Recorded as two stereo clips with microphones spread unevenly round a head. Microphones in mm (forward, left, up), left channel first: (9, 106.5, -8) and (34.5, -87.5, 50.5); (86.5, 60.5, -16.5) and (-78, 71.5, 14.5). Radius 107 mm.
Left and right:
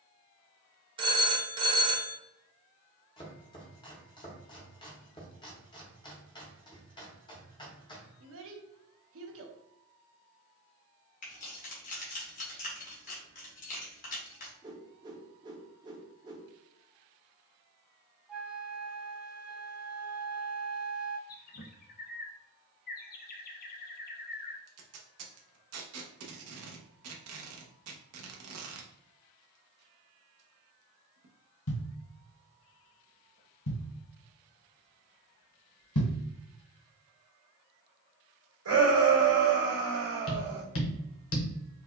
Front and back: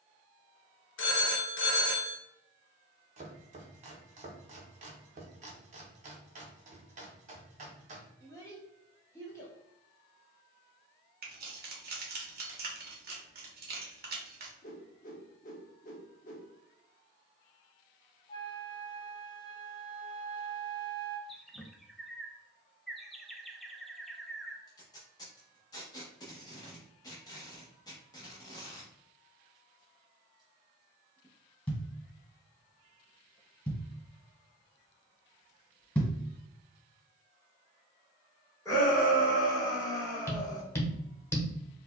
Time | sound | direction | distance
1.0 | a phone ringing | 15° right | 0.7 m
3.2 | chopping | 175° left | 0.8 m
8.2 | a child speaking | 85° right | 0.8 m
11.2 | keys jangling | 150° left | 1.1 m
14.6 | a whoosh | 45° right | 0.7 m
18.3 | a flute | 20° left | 0.6 m
21.3 | a bird | 80° left | 0.6 m
24.7 | tape being pulled | 80° right | 0.8 m
31.7 | a thud | 80° left | 1.6 m
38.6 | a shout | 80° right | 1.9 m
40.3 | tapping | 75° left | 1.2 m